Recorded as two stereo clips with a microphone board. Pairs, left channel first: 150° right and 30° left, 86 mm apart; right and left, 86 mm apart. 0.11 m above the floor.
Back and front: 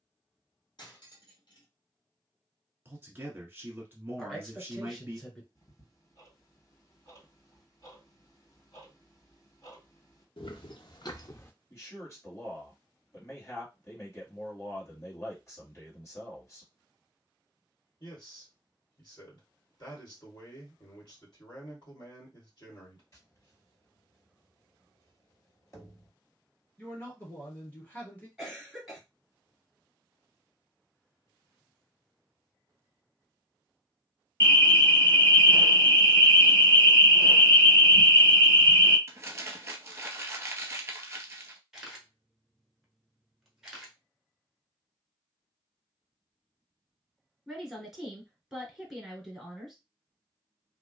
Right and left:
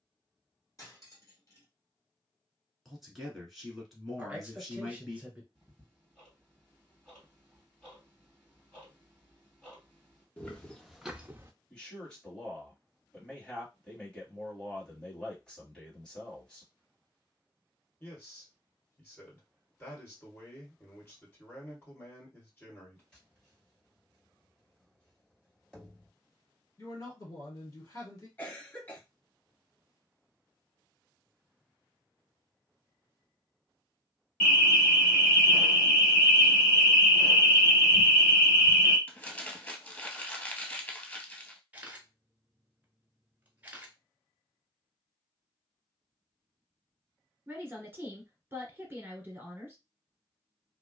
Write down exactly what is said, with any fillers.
Altogether, she looked Our more as if she might expectations be had been Be sure it's the law, but mayhap they may get more law than they like some day themselves. Yes, he said, that is the way in which the tyrannical man is generated. You are not the one, and you haven't the... Reddy's on the team, but Hippie and I will do the honors.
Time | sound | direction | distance
0.8 | cutlery clinking | 135° right | 1.3 m
2.9 | a man speaking | 5° right | 1.2 m
4.2 | a man speaking | 130° left | 1.1 m
5.5 | ticking | 175° right | 2 m
10.4 | footsteps | 165° right | 1.0 m
11.7 | a man speaking | 170° right | 1.8 m
18.0 | a man speaking | 150° right | 1.9 m
23.1 | tapping | 170° right | 2 m
26.8 | a man speaking | 90° right | 1.4 m
28.4 | a cough | 50° right | 1.2 m
34.4 | an alarm | 150° right | 1.7 m
39.1 | crumpling | 25° right | 0.7 m
41.7 | a camera shutter | 110° left | 0.9 m
47.5 | a woman speaking | 115° left | 1.2 m